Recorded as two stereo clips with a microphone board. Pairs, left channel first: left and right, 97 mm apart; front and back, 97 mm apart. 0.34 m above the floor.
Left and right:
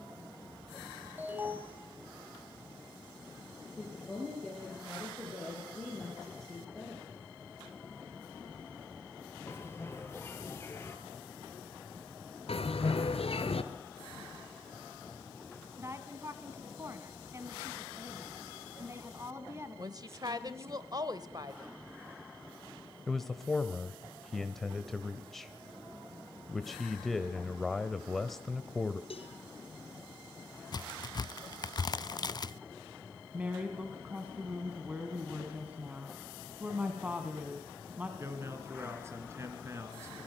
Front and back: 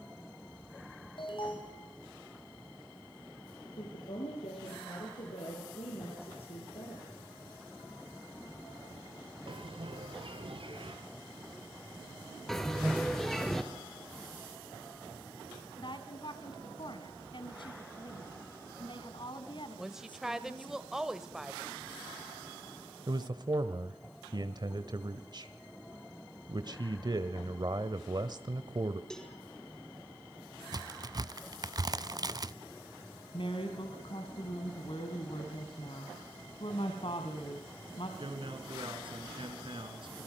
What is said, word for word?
Once you try them, you will always buy them. It was the former he intended to reach, which he did in a ride of less than a quarter. Mary looked across the room to where we were just now, where my father is. My dough now threw out some ten pounds.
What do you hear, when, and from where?
1.2 s an alarm: 20° right, 4 m
3.6 s a woman speaking: 5° left, 7.5 m
9.5 s a bell: 155° left, 2.5 m
12.5 s a bell: 85° left, 1.8 m
15.8 s a woman speaking: 30° right, 3 m
19.8 s a woman speaking: 95° right, 1.3 m
23.1 s a man speaking: 175° left, 1.3 m
29.1 s a cowbell: 85° left, 5 m
30.7 s a crack: 130° left, 0.6 m
33.3 s a woman speaking: 15° right, 2.5 m
38.2 s a man speaking: 150° right, 4 m